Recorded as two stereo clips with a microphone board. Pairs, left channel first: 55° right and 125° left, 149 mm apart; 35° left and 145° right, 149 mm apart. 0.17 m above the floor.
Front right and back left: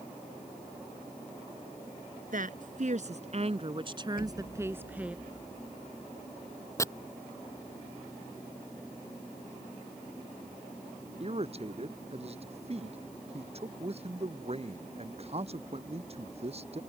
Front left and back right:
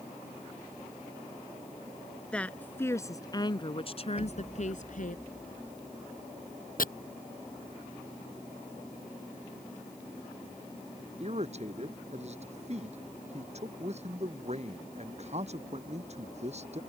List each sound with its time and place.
2.3 s a woman speaking: 115° left; by 5.2 s 45° left
4.2 s an explosion: 135° left
6.8 s chopping: 15° left
11.2 s a man speaking: 170° left